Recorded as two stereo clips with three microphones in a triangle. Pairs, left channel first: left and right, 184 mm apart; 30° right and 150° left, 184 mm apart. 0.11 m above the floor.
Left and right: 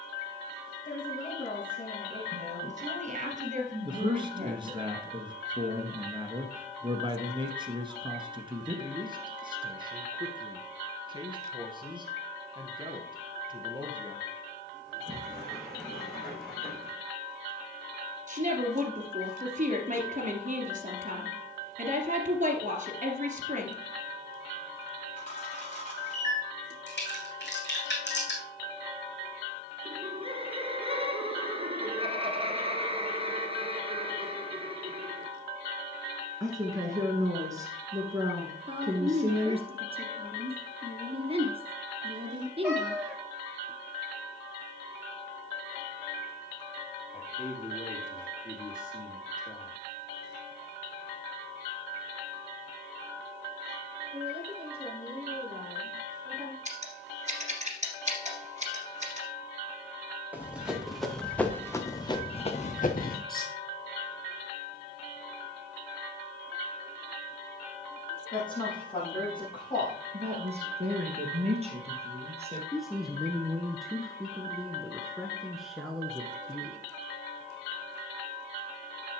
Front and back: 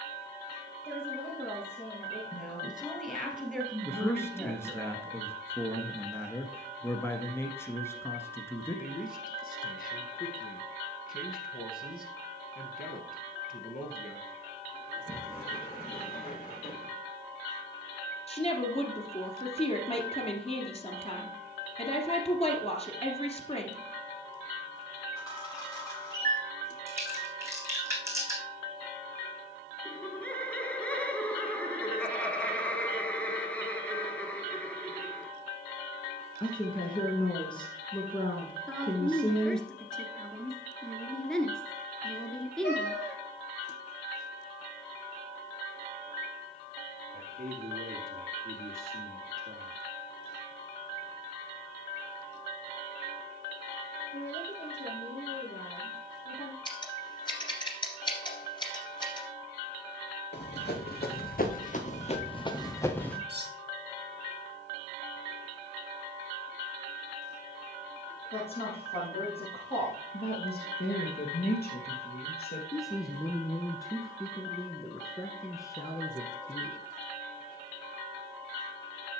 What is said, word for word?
The first is that of form and matter, whereby the nature is constituted. They reached the station quickly, changed horses, and galloped to Volovya. She never would before, for fear it might come in handy sometime, and I've had to whitewash it every spring. I think I hear a noise. Look round. The Can you see him? First of the two cabins, Merrily Venice, Merrily England. I paved the way to that hideous scene of the trial. We were looking into a newly arrived Japan. That's not thunder, it's a clock. That was very good natured of you, said he sees men and women too frequently in the refracting shallows of theater.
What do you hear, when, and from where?
0.8 s a woman speaking: 50° left, 5 m
2.3 s a woman speaking: 110° right, 1.8 m
3.9 s a man speaking: 90° right, 1.2 m
8.8 s a man speaking: 30° right, 1.8 m
14.8 s a sliding door: straight ahead, 6 m
18.3 s a woman speaking: 70° right, 2.0 m
25.2 s a camera shutter: 40° left, 3 m
26.9 s a crack: 75° left, 2.5 m
29.9 s laughter: 105° right, 1.4 m
36.4 s a woman speaking: 45° right, 1.6 m
38.7 s a woman speaking: 115° right, 1.3 m
42.6 s a cat meowing: 5° right, 6 m
47.1 s a man speaking: 125° left, 2.5 m
54.1 s a woman speaking: 30° right, 4 m
56.6 s scissors: 80° right, 2.0 m
60.3 s running footsteps: 10° right, 2 m; by 63.2 s 55° left, 1.3 m
63.3 s cutlery clinking: 160° left, 1.8 m
68.3 s a woman speaking: 25° left, 5 m
70.1 s a woman speaking: 40° right, 2.5 m
72.7 s a man speaking: 5° right, 1.1 m